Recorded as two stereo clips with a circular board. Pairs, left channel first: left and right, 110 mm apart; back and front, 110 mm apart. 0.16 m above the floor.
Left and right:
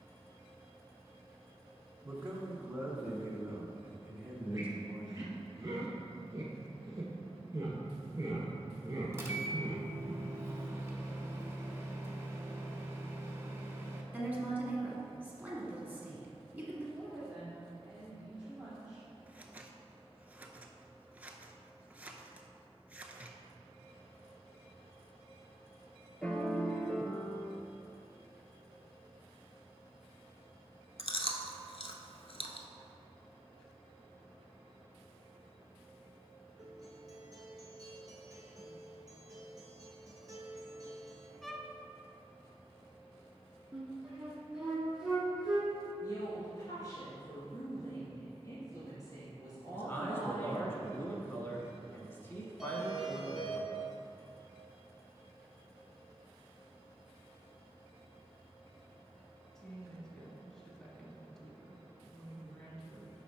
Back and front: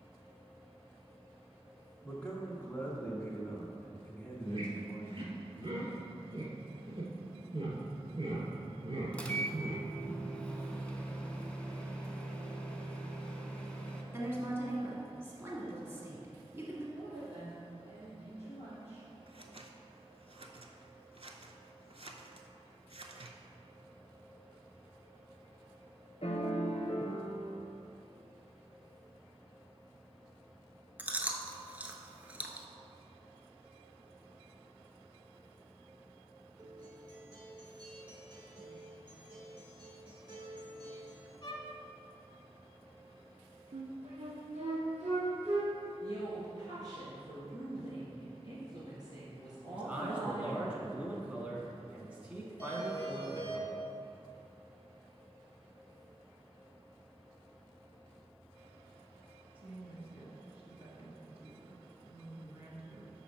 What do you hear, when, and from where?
2.0 s a man speaking: 130° right, 1.1 m
4.5 s a squeak: 30° right, 1.4 m
9.1 s a microwave: 115° right, 0.9 m
14.1 s a woman speaking: 40° right, 1.5 m
16.9 s a woman speaking: 15° right, 2.5 m
19.3 s scissors: 15° right, 0.6 m
26.2 s a piano: 170° left, 0.6 m
31.0 s chewing: 75° left, 0.6 m
36.6 s a guitar: 40° right, 1.2 m
41.4 s a violin: 175° left, 1.0 m
43.7 s a flute: 5° right, 2 m
46.0 s a woman speaking: 40° left, 1.9 m
49.7 s a man speaking: 60° left, 1.4 m
52.6 s a doorbell: 170° right, 1.5 m
59.5 s a woman speaking: 20° left, 1.7 m